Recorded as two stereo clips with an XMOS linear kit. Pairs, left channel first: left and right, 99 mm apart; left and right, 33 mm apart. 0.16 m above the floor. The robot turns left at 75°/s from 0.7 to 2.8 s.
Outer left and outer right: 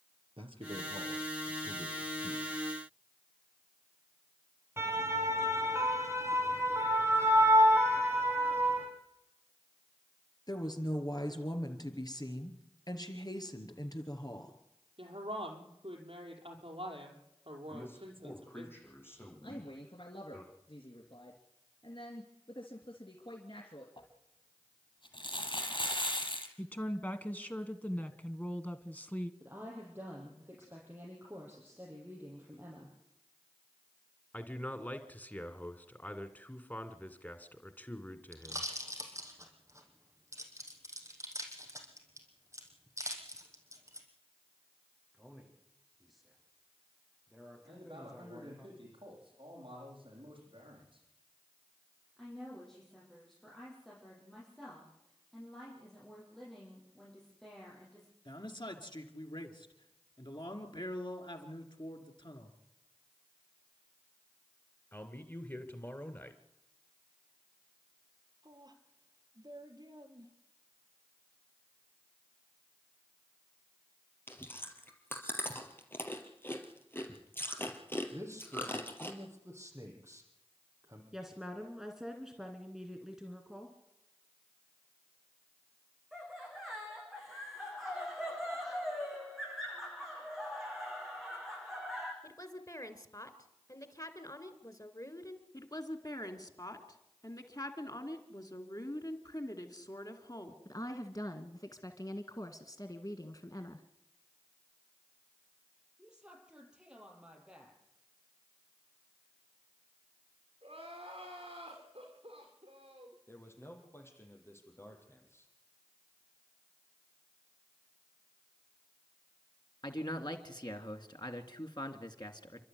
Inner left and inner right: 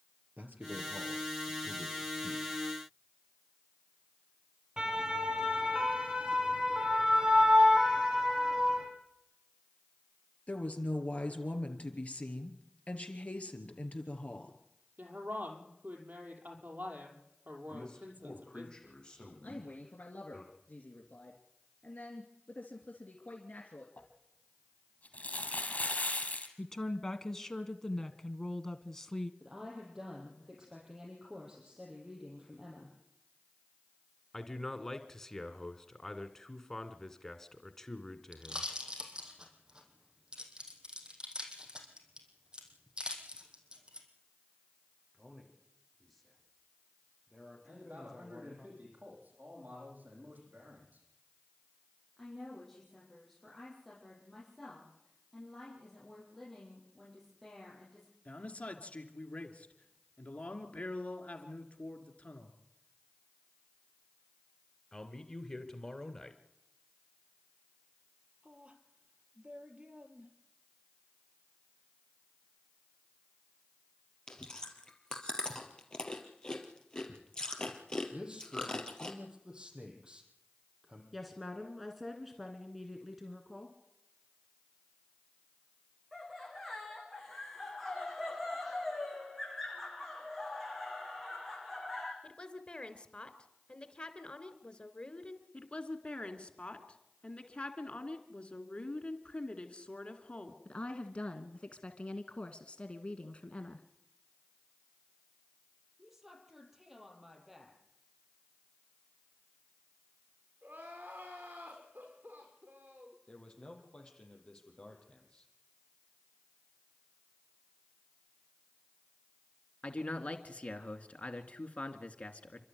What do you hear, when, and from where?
0.4 s a man speaking: 80° right, 3.5 m; by 2.5 s 150° left, 3.5 m
4.8 s a siren: 25° right (ahead or behind), 3 m; by 8.9 s 20° right (ahead or behind), 5 m
10.5 s a woman speaking: 45° left (ahead or behind), 3 m
15.0 s a woman speaking: 65° right (ahead or behind), 5.5 m
17.7 s a man speaking: 25° left (ahead or behind), 7.5 m
19.4 s a man speaking: 60° left (ahead or behind), 3 m
24.0 s crumpling: 55° left (ahead or behind), 3.5 m
26.6 s a woman speaking: 15° left (ahead or behind), 1.2 m
29.4 s a woman speaking: 20° right (ahead or behind), 5 m
34.3 s a man speaking: 15° left (ahead or behind), 1.7 m
38.3 s a pop: 30° right (ahead or behind), 4 m
45.1 s a man speaking: centre (ahead or behind), 7.5 m
47.6 s a man speaking: 55° right (ahead or behind), 8.5 m
52.2 s a woman speaking: 5° left (ahead or behind), 6.5 m
58.2 s a man speaking: 50° left (ahead or behind), 3 m
64.9 s a man speaking: 25° left (ahead or behind), 1.8 m
68.4 s a woman speaking: 45° right (ahead or behind), 3 m
74.3 s chewing: 20° left (ahead or behind), 3 m
78.1 s a man speaking: 25° right (ahead or behind), 4.5 m
81.1 s a woman speaking: 5° right (ahead or behind), 2.0 m
86.1 s laughter: 5° left (ahead or behind), 9 m
92.2 s a woman speaking: 35° left (ahead or behind), 2.5 m
95.5 s a woman speaking: 40° left (ahead or behind), 2.5 m
100.7 s a woman speaking: 40° left (ahead or behind), 1.4 m
106.0 s a woman speaking: 10° right (ahead or behind), 5.5 m
110.6 s crying: 70° right (ahead or behind), 7 m
113.3 s a man speaking: 25° left (ahead or behind), 5 m
119.8 s a man speaking: 45° left (ahead or behind), 2 m